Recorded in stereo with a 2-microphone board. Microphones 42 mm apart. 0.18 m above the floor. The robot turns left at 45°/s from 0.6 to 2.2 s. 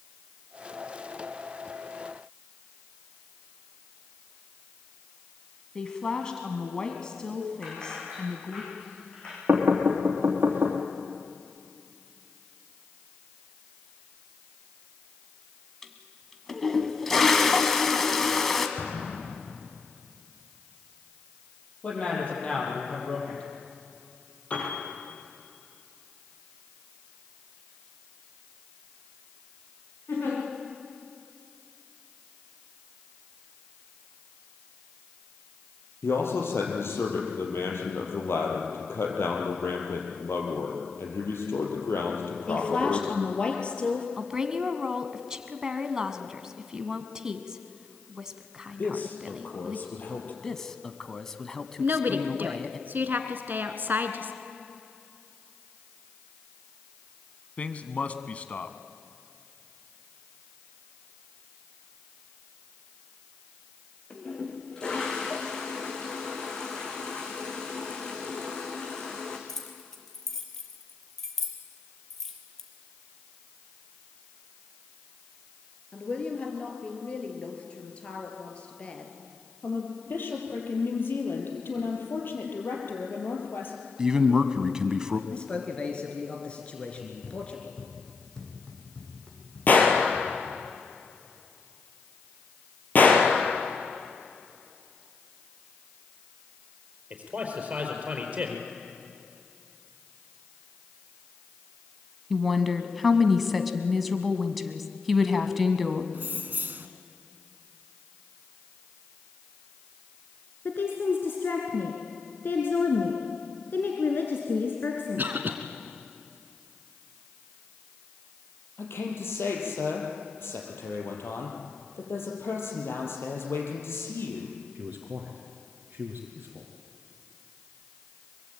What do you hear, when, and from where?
5.8 s a woman speaking: 20° left (ahead or behind), 1.6 m
7.6 s keys jangling: 20° left (ahead or behind), 9.5 m
9.5 s knocking: 55° right (ahead or behind), 3 m
15.8 s a toilet flushing: 5° left (ahead or behind), 1.6 m
18.8 s an explosion: 80° left, 5 m
21.8 s a man speaking: 30° left (ahead or behind), 6 m
24.5 s a piano: 35° left (ahead or behind), 6.5 m
30.1 s a giggle: 80° left, 9.5 m
36.0 s a man speaking: 75° left (ahead or behind), 4.5 m
42.5 s a woman speaking: 30° left (ahead or behind), 3.5 m
44.2 s a woman speaking: 15° right (ahead or behind), 1.4 m
48.8 s a man speaking: 45° left (ahead or behind), 4 m
50.4 s a man speaking: 10° left (ahead or behind), 1.2 m
51.8 s a woman speaking: 50° right (ahead or behind), 1.8 m
57.6 s a man speaking: 35° left (ahead or behind), 1.3 m
64.1 s a toilet flushing: 20° left (ahead or behind), 3.5 m
69.5 s keys jangling: 10° left (ahead or behind), 3 m
75.9 s a woman speaking: 25° left (ahead or behind), 3.5 m
79.6 s a woman speaking: 60° left (ahead or behind), 4 m
84.0 s a man speaking: 20° right (ahead or behind), 1.2 m
85.3 s a man speaking: 25° left (ahead or behind), 2.5 m
87.0 s running footsteps: 30° left (ahead or behind), 3.5 m; by 90.6 s 10° left (ahead or behind), 6 m
89.7 s a gunshot: 45° left (ahead or behind), 3 m
97.1 s a man speaking: 30° right (ahead or behind), 4.5 m
102.3 s a woman speaking: centre (ahead or behind), 1.3 m
106.1 s keys jangling: 50° right (ahead or behind), 1.3 m
110.7 s a woman speaking: 55° left (ahead or behind), 2 m
115.2 s a cough: 50° right (ahead or behind), 1.8 m
118.8 s a man speaking: 75° left (ahead or behind), 4.5 m
124.8 s a man speaking: 50° right (ahead or behind), 2.5 m